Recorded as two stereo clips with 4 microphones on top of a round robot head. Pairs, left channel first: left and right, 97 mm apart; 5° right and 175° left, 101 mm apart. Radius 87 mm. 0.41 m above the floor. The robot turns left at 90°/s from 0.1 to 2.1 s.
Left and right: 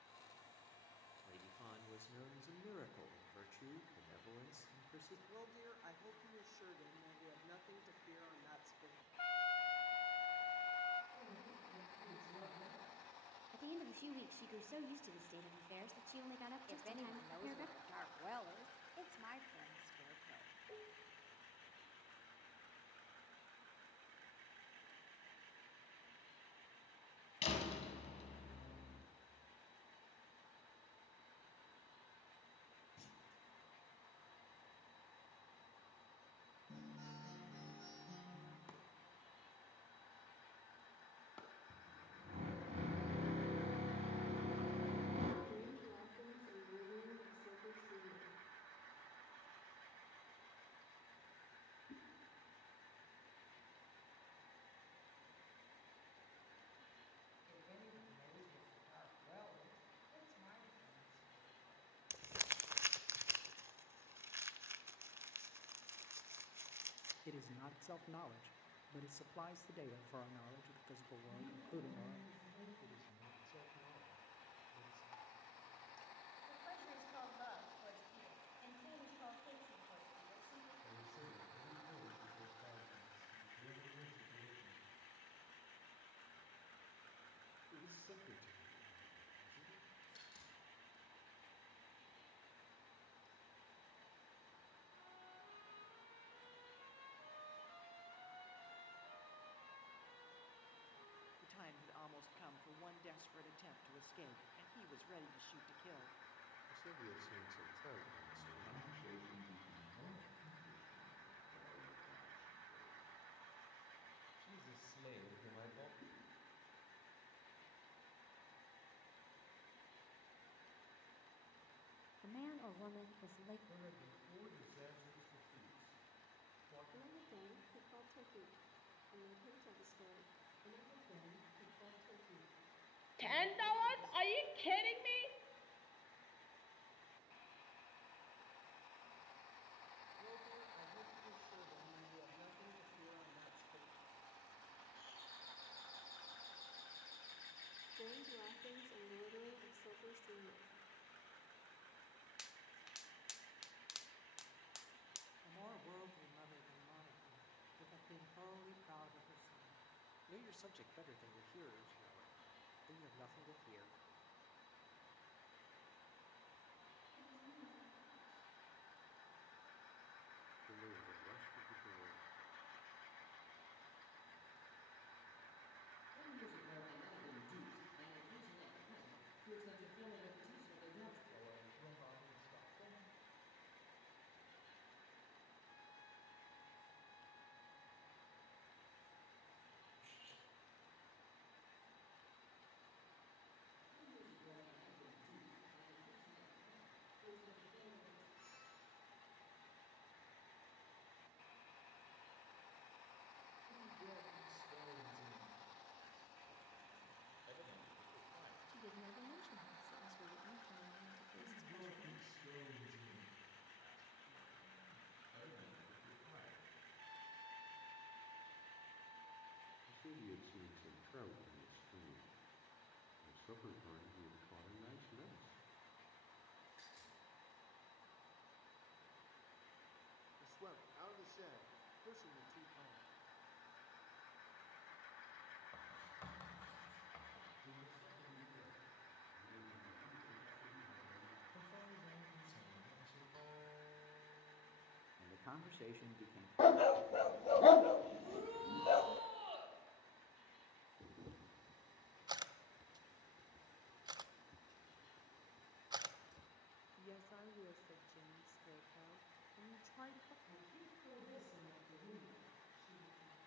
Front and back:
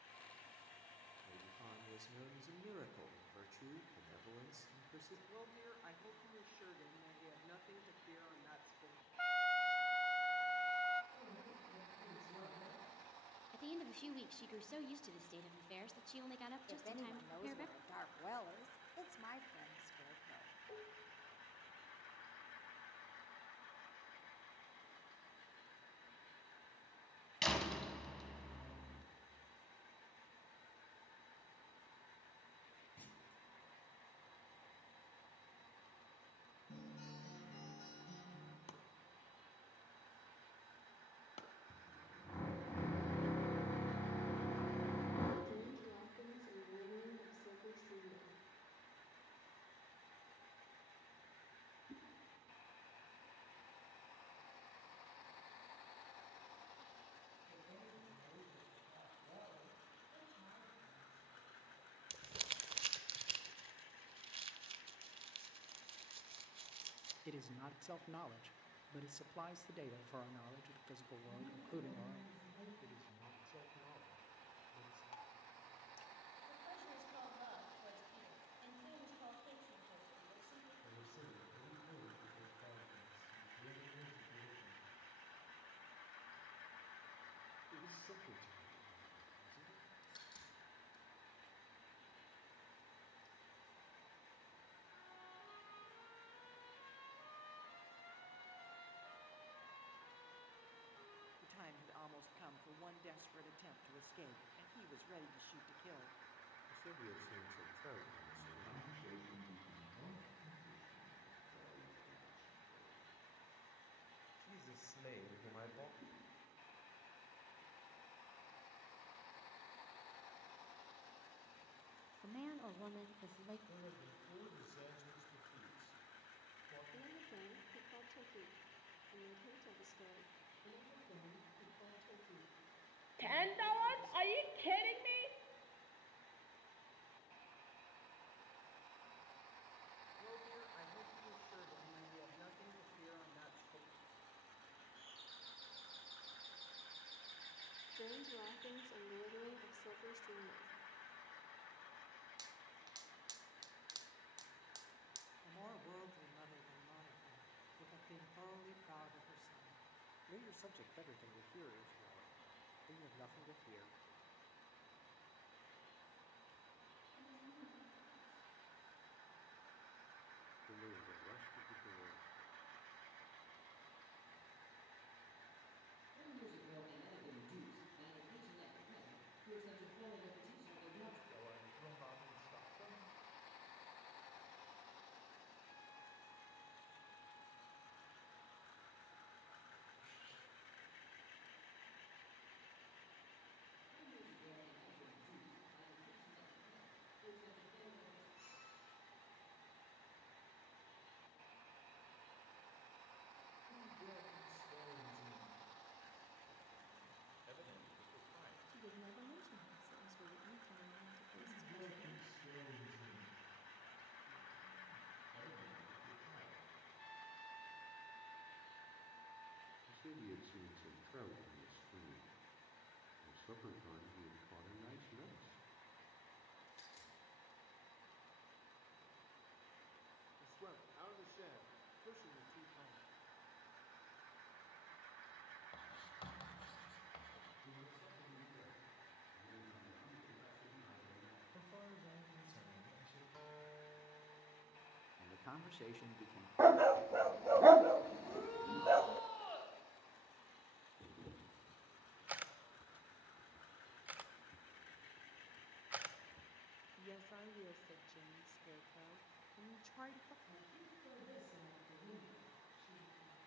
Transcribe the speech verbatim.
Lady Fawn was known as a miracle of virtue, benevolence, and persistence. Well, dear, I hope you assured him that he had nothing to fear on that score. At the end of a few weeks, she grew so used to the state of affairs that she only got up just in time to prepare breakfast. If anyone knows what a dark well is, it's my friend Scarecrow. If anyone knows what the dark well is, it's my friend Scarecrow. It is not self-knowledge, but it supplies the data for our knowledge of the physical world, including our own. It is not self-knowledge, but it's... The pleasure is called love towards Peter, and pain is called hatred towards Peter. See? I assert that every word is what God thinks, and the other words are full of evil. It was secretary etiquette, wasn't it? The time had almost come for one desperate attempt to escape, and he was ready to shoot to kill. The Soviets seemed so terribly unstable. Conversations between not Englishmen are very fashionable. She's a slave whom I bought. A man or woman is like... There have been four disastrous defeats. What? And I have been Pitfall Toku. I'm not here to tell the story. And I have been Pitfall Toku. Ten dollars? Are you kidding me? Well, dear, I hope you assured him that he had nothing to fear on that score. Going to Athens and delivering a silver steamboat. A more worldly mother than Monica would have been thoroughly proud of her son. Know your subject better than your hearers know it. Then you have nothing to fear. It is in my heart. Then there was a rush to the door. Four years ago, I might have been induced by an occasion like the present to accept a formal repetition of the job. Shall I come out and stop them? Four years ago, I might have been induced by an occasion like the present to accept a formal repetition. Who brought these stones in? Ask Catherine. Evidently the proprietor. She did never mention him, so it was really unfairly to place a special... Who brought these stones in? Ask Catherine. Evidently the proprietor. The Soviet seemed so terribly unrestrained. By supper time, he had caught a nice mess. The swept out of the shed, pushing the two home. We will set the new term. The name number one will have to be higher than that. So far as I'm concerned, I should... And the conversation became... Yes, I will, said Jane Scarecrow. And you tried hard. I can't throw this in at the window, she replied.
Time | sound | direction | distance
1.2 | a man speaking | 145° right | 1.0 m
5.3 | a woman speaking | 115° right | 1.1 m
9.2 | a trumpet | 80° left | 0.6 m
11.1 | a woman speaking | 125° left | 7.5 m
13.5 | a woman speaking | 75° right | 0.8 m
16.7 | a woman speaking | 20° right | 0.8 m
20.7 | dishes clattering | 25° right | 1.0 m
27.4 | a door slam | 80° left | 2 m
33.0 | a clunk | 70° left | 1.0 m
36.7 | a guitar | 25° right | 6.5 m
38.7 | chopping | 10° left | 1.0 m
41.7 | a drill | 75° right | 1.6 m
45.4 | a woman speaking | 20° left | 1.8 m
51.9 | a whoosh | 105° left | 2.5 m
57.5 | a woman speaking | 175° left | 3 m
62.1 | crumpling | 155° right | 0.8 m
67.2 | a man speaking | 105° left | 0.8 m
71.2 | a woman speaking | 165° left | 9.5 m
72.8 | a man speaking | 100° left | 1.7 m
75.1 | dripping | 10° left | 1.3 m
76.5 | a woman speaking | 160° left | 3 m
80.8 | a man speaking | straight ahead | 3 m
87.7 | a man speaking | 55° right | 1.4 m
90.0 | a crack | 40° left | 4 m
94.9 | a trumpet | 70° right | 6.5 m
101.4 | a man speaking | 140° left | 0.8 m
106.7 | a man speaking | 120° left | 1.7 m
108.3 | a man speaking | 130° left | 8.5 m
114.4 | a man speaking | 60° left | 1.8 m
116.0 | a whoosh | 140° left | 8 m
122.2 | a woman speaking | 115° left | 0.8 m
123.7 | a man speaking | 15° right | 2 m
126.9 | a woman speaking | 35° right | 1.0 m
130.6 | a woman speaking | 10° right | 1.9 m
133.2 | a shout | 165° left | 1.0 m
140.2 | a woman speaking | 75° right | 1.6 m
144.9 | a doorbell | 150° left | 6.5 m
147.9 | a woman speaking | 35° left | 1.1 m
152.4 | a pop | 175° right | 1.0 m
155.4 | a man speaking | 80° right | 1.1 m
160.3 | a man speaking | 10° left | 0.9 m
167.1 | a woman speaking | 170° left | 5.5 m
170.7 | a man speaking | 50° left | 1.1 m
176.2 | a man speaking | 150° left | 8.5 m
181.3 | a man speaking | 80° left | 2.5 m
185.7 | a trumpet | 45° left | 1.7 m
190.0 | cutlery clinking | 85° right | 4.5 m
193.9 | a man speaking | 65° right | 8 m
198.3 | a squeak | 10° left | 3.5 m
203.7 | a man speaking | 120° right | 2 m
208.7 | a woman speaking | 175° right | 0.8 m
211.3 | a man speaking | 140° right | 4 m
217.0 | a trumpet | 80° right | 2.0 m
219.9 | a man speaking | 125° left | 1.5 m
226.7 | a crack | 20° right | 7 m
230.4 | a man speaking | 130° right | 1.2 m
235.7 | writing | 20° left | 2 m
237.6 | a man speaking | 75° right | 6.5 m
241.5 | a man speaking | 100° left | 2.0 m
243.3 | a guitar | 95° right | 1.7 m
245.2 | a man speaking | 100° right | 0.9 m
246.6 | a dog barking | 110° left | 0.6 m
248.2 | a shout | 80° right | 3 m
251.0 | a camera shutter | 115° right | 0.7 m
257.0 | a woman speaking | 75° left | 0.8 m
260.4 | a woman speaking | 145° left | 8.5 m